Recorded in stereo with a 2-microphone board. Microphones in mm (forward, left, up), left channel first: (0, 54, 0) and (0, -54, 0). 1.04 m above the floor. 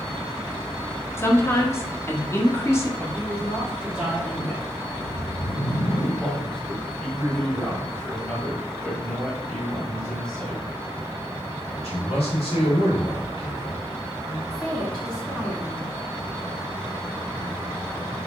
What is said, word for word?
Sometimes an increasing of he was not to die on that. He really robbed for another, but you know what? He was in his soul. But you mustn't say a word about it. Say it to the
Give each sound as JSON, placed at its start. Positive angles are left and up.
{"t": 1.2, "sound": "a woman speaking", "side_deg": 25, "distance_m": 0.7}
{"t": 3.0, "sound": "a man speaking", "side_deg": -10, "distance_m": 1.0}
{"t": 4.8, "sound": "a whoosh", "side_deg": 40, "distance_m": 0.9}
{"t": 6.2, "sound": "a man speaking", "side_deg": 10, "distance_m": 2.0}
{"t": 11.7, "sound": "a man speaking", "side_deg": 70, "distance_m": 2.0}
{"t": 14.5, "sound": "a woman speaking", "side_deg": 10, "distance_m": 2.0}